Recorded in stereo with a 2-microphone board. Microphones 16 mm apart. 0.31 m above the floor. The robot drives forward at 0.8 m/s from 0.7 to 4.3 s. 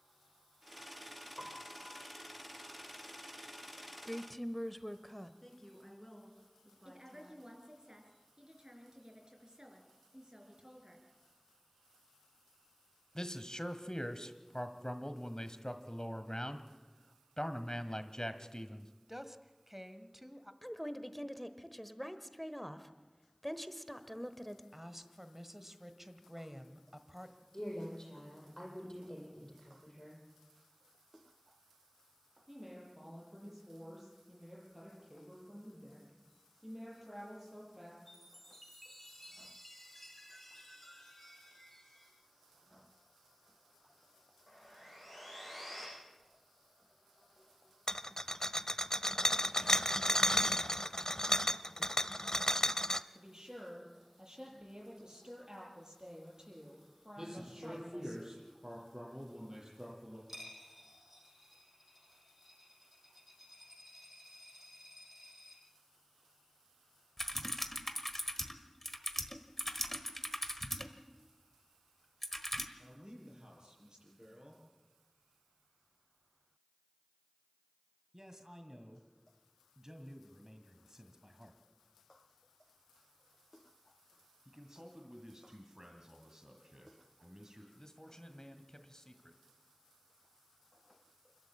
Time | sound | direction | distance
1.4 | a piano | 20° right (ahead or behind) | 4 m
4.0 | a woman speaking | 10° left (ahead or behind) | 0.8 m
5.4 | a woman speaking | 20° left (ahead or behind) | 4.5 m
6.8 | a woman speaking | 60° right (ahead or behind) | 4 m
13.2 | a man speaking | 50° left (ahead or behind) | 1.4 m
19.1 | a woman speaking | 15° right (ahead or behind) | 1.3 m
20.6 | a woman speaking | 10° left (ahead or behind) | 1.2 m
24.7 | a woman speaking | 20° right (ahead or behind) | 1.4 m
27.5 | a woman speaking | 40° left (ahead or behind) | 9.5 m
32.5 | a woman speaking | 15° right (ahead or behind) | 9.5 m
38.1 | a chime | 10° left (ahead or behind) | 4 m
44.5 | sawing | centre (ahead or behind) | 10 m
47.9 | a rattle | 45° left (ahead or behind) | 0.5 m
53.1 | a woman speaking | 50° right (ahead or behind) | 7 m
57.2 | a man speaking | 35° right (ahead or behind) | 8.5 m
60.3 | a dropped coin | 20° right (ahead or behind) | 4.5 m
67.2 | typing on a keyboard | 15° left (ahead or behind) | 1.3 m
72.8 | a man speaking | 55° right (ahead or behind) | 7 m
78.1 | a man speaking | 35° right (ahead or behind) | 2.0 m
84.5 | a man speaking | 40° right (ahead or behind) | 2 m
87.8 | a man speaking | 45° left (ahead or behind) | 2 m